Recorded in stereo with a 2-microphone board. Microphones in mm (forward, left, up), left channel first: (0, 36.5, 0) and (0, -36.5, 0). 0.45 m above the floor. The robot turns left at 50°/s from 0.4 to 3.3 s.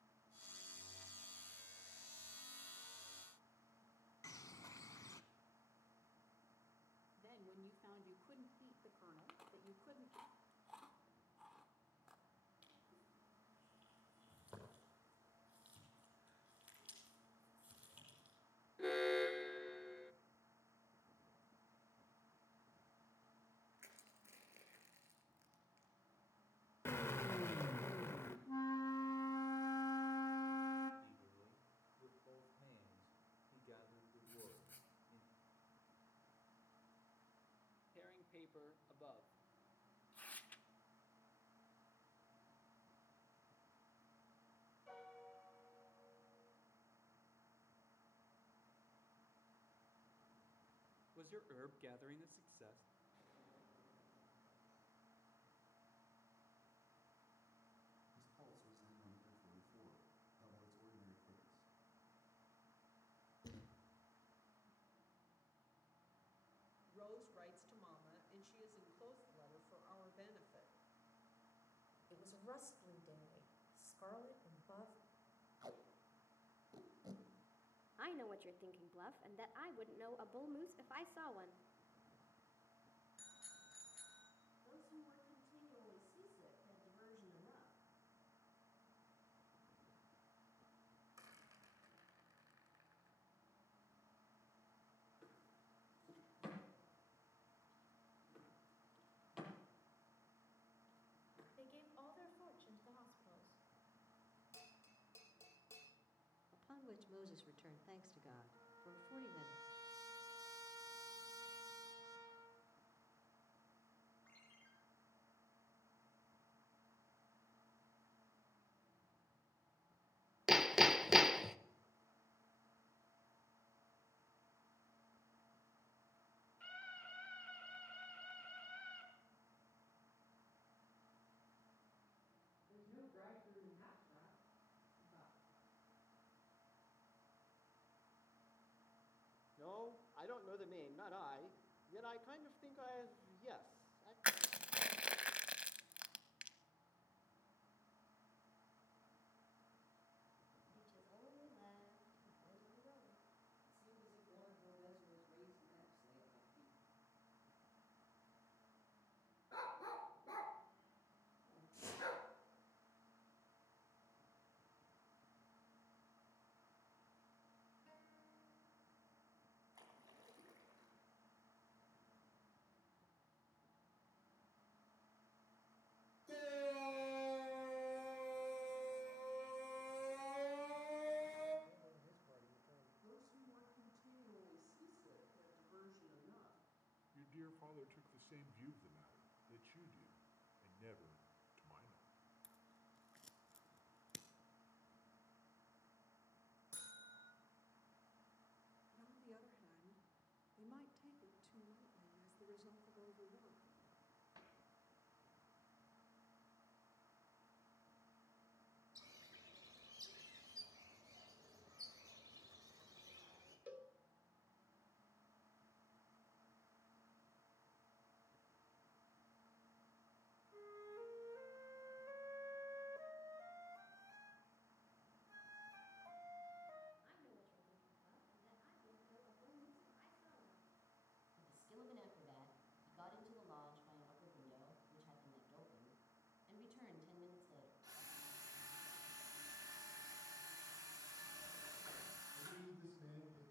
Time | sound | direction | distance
4.2 | a bird | 55° left (ahead or behind) | 0.6 m
7.2 | a woman speaking | 40° right (ahead or behind) | 1.3 m
9.2 | chewing | 5° right (ahead or behind) | 1.3 m
12.6 | crushing | 20° right (ahead or behind) | 5 m
18.8 | an alarm | 5° left (ahead or behind) | 0.5 m
23.8 | crushing | 40° right (ahead or behind) | 2 m
26.9 | a drill | 40° left (ahead or behind) | 0.9 m
28.5 | a flute | 70° left (ahead or behind) | 1.0 m
31.0 | a man speaking | 55° left (ahead or behind) | 1.7 m
34.2 | writing | 25° left (ahead or behind) | 2.0 m
38.0 | tearing paper | 20° left (ahead or behind) | 0.6 m
44.9 | a piano | 10° left (ahead or behind) | 2.0 m
51.1 | a man speaking | 30° right (ahead or behind) | 0.8 m
53.1 | a gunshot | 5° right (ahead or behind) | 7.5 m
58.1 | a man speaking | 65° right (ahead or behind) | 3.5 m
63.4 | a thud | 85° left | 2 m
66.9 | a woman speaking | 5° right (ahead or behind) | 1.9 m
72.1 | a woman speaking | 40° left (ahead or behind) | 2 m
75.6 | tape being pulled | 70° right (ahead or behind) | 1.3 m
78.0 | a woman speaking | 30° right (ahead or behind) | 0.8 m
83.2 | a bicycle bell | centre (ahead or behind) | 4.5 m
84.6 | a woman speaking | 30° left (ahead or behind) | 3.5 m
91.2 | a rattle | 55° right (ahead or behind) | 2.0 m
95.2 | a drawer | 5° right (ahead or behind) | 4.5 m
101.6 | a woman speaking | 25° left (ahead or behind) | 2.5 m
104.5 | a bell | 40° left (ahead or behind) | 3 m
106.5 | a woman speaking | 15° right (ahead or behind) | 1.2 m
108.5 | a trumpet | 65° right (ahead or behind) | 2 m
114.2 | a ringtone | 20° left (ahead or behind) | 4.5 m
120.5 | hammering | 5° right (ahead or behind) | 0.6 m
126.6 | a scream | 15° left (ahead or behind) | 5 m
132.7 | a woman speaking | 45° left (ahead or behind) | 6 m
139.6 | a man speaking | 15° left (ahead or behind) | 1.0 m
144.2 | crushing | 15° right (ahead or behind) | 0.5 m
150.7 | a woman speaking | 10° left (ahead or behind) | 2.5 m
153.7 | a man speaking | 5° right (ahead or behind) | 9.5 m
159.5 | a dog barking | 70° left (ahead or behind) | 1.8 m
161.7 | a whoosh | 40° left (ahead or behind) | 6.5 m
167.9 | a guitar | 15° left (ahead or behind) | 5.5 m
169.8 | a splash | 70° right (ahead or behind) | 2.5 m
176.3 | a shout | 5° left (ahead or behind) | 7 m
181.7 | a man speaking | 60° right (ahead or behind) | 1.8 m
183.0 | a woman speaking | 65° right (ahead or behind) | 5 m
187.1 | a man speaking | 30° right (ahead or behind) | 1.0 m
192.4 | scissors | 10° left (ahead or behind) | 0.9 m
196.7 | a buzzer | 35° left (ahead or behind) | 5.5 m
198.9 | a woman speaking | 5° right (ahead or behind) | 1.3 m
204.3 | a cupboard door | 70° right (ahead or behind) | 2.5 m
208.9 | a bird | 60° right (ahead or behind) | 2 m
213.7 | a cowbell | 25° right (ahead or behind) | 1.2 m
220.5 | a flute | 55° right (ahead or behind) | 1.3 m
227.0 | a woman speaking | centre (ahead or behind) | 7 m
231.4 | a woman speaking | 15° right (ahead or behind) | 3.5 m
237.8 | a drill | 60° right (ahead or behind) | 5 m
242.3 | a man speaking | 25° right (ahead or behind) | 6.5 m